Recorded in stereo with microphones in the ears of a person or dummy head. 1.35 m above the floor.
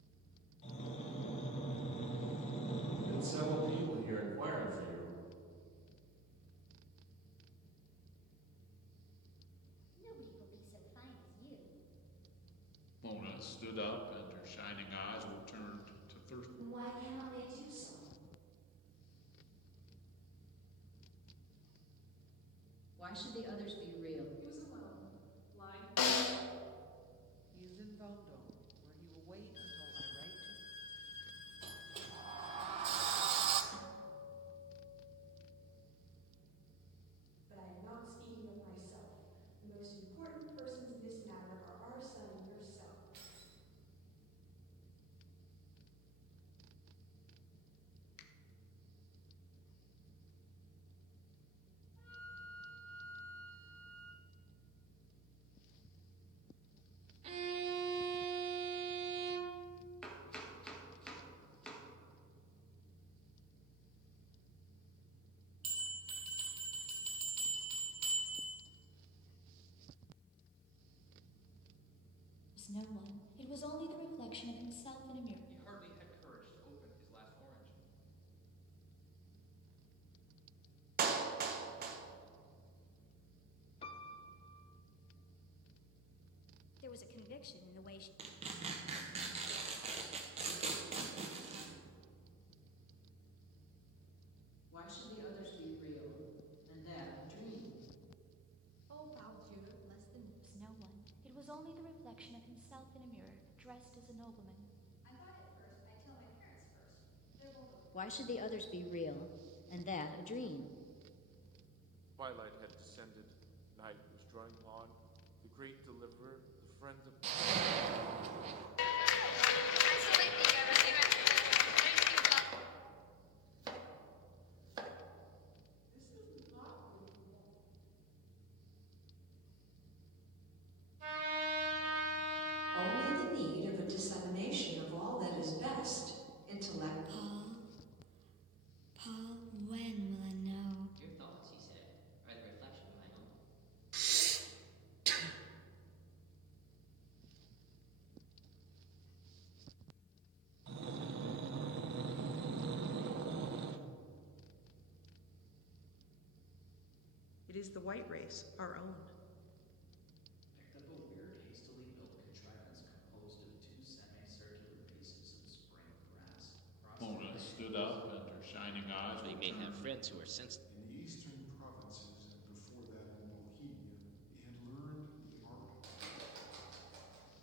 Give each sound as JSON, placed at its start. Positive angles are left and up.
{"t": 0.6, "sound": "breathing", "side_deg": 35, "distance_m": 1.2}
{"t": 3.1, "sound": "a man speaking", "side_deg": -45, "distance_m": 3.5}
{"t": 10.0, "sound": "a woman speaking", "side_deg": 15, "distance_m": 1.6}
{"t": 13.0, "sound": "a man speaking", "side_deg": 50, "distance_m": 1.1}
{"t": 16.6, "sound": "a woman speaking", "side_deg": -65, "distance_m": 2.5}
{"t": 23.0, "sound": "a woman speaking", "side_deg": 0, "distance_m": 2.0}
{"t": 24.4, "sound": "a woman speaking", "side_deg": 30, "distance_m": 3.5}
{"t": 26.0, "sound": "a snare drum", "side_deg": 90, "distance_m": 1.0}
{"t": 27.5, "sound": "a woman speaking", "side_deg": -15, "distance_m": 1.2}
{"t": 29.6, "sound": "a violin", "side_deg": 40, "distance_m": 1.0}
{"t": 31.6, "sound": "a sliding door", "side_deg": -30, "distance_m": 0.8}
{"t": 33.7, "sound": "a guitar", "side_deg": 5, "distance_m": 2.5}
{"t": 37.5, "sound": "a woman speaking", "side_deg": -55, "distance_m": 4.0}
{"t": 43.1, "sound": "keys jangling", "side_deg": -55, "distance_m": 3.0}
{"t": 48.2, "sound": "a finger snap", "side_deg": 55, "distance_m": 0.7}
{"t": 52.0, "sound": "a flute", "side_deg": 5, "distance_m": 1.3}
{"t": 57.2, "sound": "a violin", "side_deg": -35, "distance_m": 1.0}
{"t": 60.0, "sound": "chopping", "side_deg": 5, "distance_m": 1.5}
{"t": 65.6, "sound": "a bell", "side_deg": -30, "distance_m": 3.0}
{"t": 72.6, "sound": "a woman speaking", "side_deg": 30, "distance_m": 1.1}
{"t": 75.5, "sound": "a man speaking", "side_deg": 5, "distance_m": 2.0}
{"t": 81.0, "sound": "a clap", "side_deg": -50, "distance_m": 0.9}
{"t": 83.8, "sound": "a piano", "side_deg": 30, "distance_m": 0.6}
{"t": 86.8, "sound": "a woman speaking", "side_deg": 50, "distance_m": 0.6}
{"t": 88.2, "sound": "tearing paper", "side_deg": -30, "distance_m": 1.1}
{"t": 94.7, "sound": "a woman speaking", "side_deg": 75, "distance_m": 2.5}
{"t": 98.9, "sound": "a woman speaking", "side_deg": -80, "distance_m": 1.3}
{"t": 100.4, "sound": "a woman speaking", "side_deg": -5, "distance_m": 0.7}
{"t": 105.0, "sound": "a woman speaking", "side_deg": 65, "distance_m": 3.5}
{"t": 107.9, "sound": "a woman speaking", "side_deg": 35, "distance_m": 0.5}
{"t": 112.2, "sound": "a man speaking", "side_deg": -25, "distance_m": 0.5}
{"t": 117.2, "sound": "a whoosh", "side_deg": -40, "distance_m": 0.8}
{"t": 118.8, "sound": "a clap", "side_deg": 65, "distance_m": 0.5}
{"t": 122.5, "sound": "chopping", "side_deg": -25, "distance_m": 1.1}
{"t": 125.9, "sound": "a woman speaking", "side_deg": -80, "distance_m": 4.0}
{"t": 131.0, "sound": "a trumpet", "side_deg": -45, "distance_m": 3.5}
{"t": 132.7, "sound": "a woman speaking", "side_deg": -80, "distance_m": 4.0}
{"t": 137.1, "sound": "a woman speaking", "side_deg": -35, "distance_m": 0.9}
{"t": 141.0, "sound": "a man speaking", "side_deg": -70, "distance_m": 2.5}
{"t": 143.9, "sound": "breathing", "side_deg": -55, "distance_m": 1.0}
{"t": 150.7, "sound": "breathing", "side_deg": -60, "distance_m": 0.7}
{"t": 157.5, "sound": "a woman speaking", "side_deg": 60, "distance_m": 0.5}
{"t": 160.5, "sound": "a man speaking", "side_deg": 55, "distance_m": 3.0}
{"t": 167.0, "sound": "a man speaking", "side_deg": 45, "distance_m": 1.2}
{"t": 169.2, "sound": "a man speaking", "side_deg": -40, "distance_m": 0.6}
{"t": 170.7, "sound": "a man speaking", "side_deg": 85, "distance_m": 2.5}
{"t": 175.8, "sound": "a bird", "side_deg": -70, "distance_m": 4.0}